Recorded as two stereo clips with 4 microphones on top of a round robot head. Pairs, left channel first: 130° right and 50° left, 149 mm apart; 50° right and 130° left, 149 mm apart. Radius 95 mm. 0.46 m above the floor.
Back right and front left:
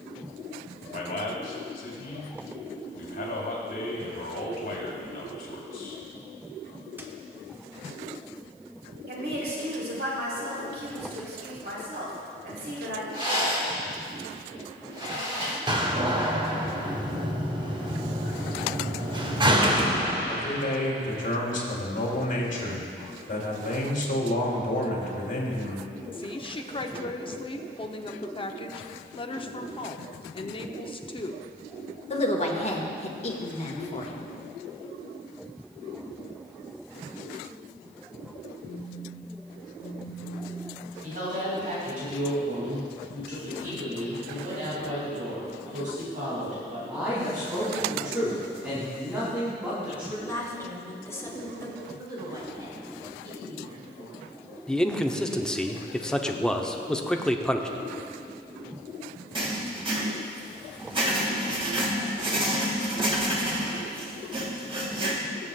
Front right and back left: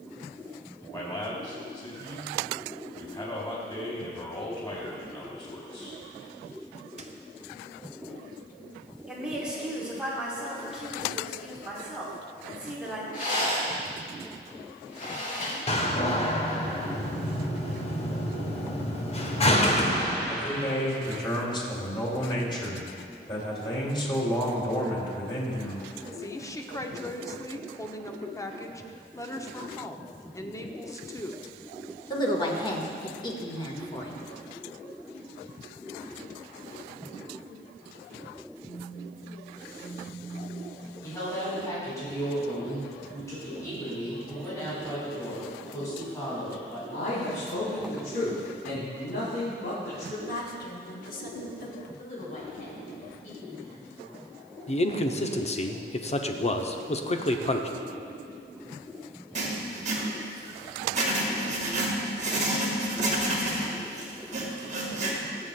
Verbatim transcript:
My lads, we've had a hot day and we're all tired in our sorts. Can be excused if I myself refuse to excuse myself and see that I can. Every day he yearns for the noble nature that had lain so long dormant within him. See, she cried joyously, holding up the package. Letters from home, and Naples too. The little white hen had eaten them for him. He held out the package to the old woman, who took it eagerly and went out by the door, closely followed it by. I have spoken the truth, and nothing but the truth. Laughter at the sudden the little white hen eaten them. The inconsistency, if such it was, was quickly punished.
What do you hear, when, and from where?
0.9 s a man speaking: 110° right, 3.5 m
7.0 s a squeak: 120° left, 0.9 m
9.1 s a woman speaking: 50° left, 3 m
13.1 s a rattle: 10° right, 3.5 m
15.7 s a door slam: 5° right, 1.4 m
20.3 s a man speaking: 105° right, 3 m
26.1 s a woman speaking: 105° right, 0.9 m
32.1 s a woman speaking: 100° right, 1.7 m
38.7 s a phone buzzing: 120° right, 1.7 m
41.0 s a woman speaking: 20° left, 4 m
46.9 s a man speaking: 30° right, 3.5 m
50.2 s a woman speaking: 60° right, 2 m
52.0 s a woman speaking: 15° right, 4.5 m
54.7 s a man speaking: 50° right, 0.9 m
59.4 s writing: 100° left, 1.9 m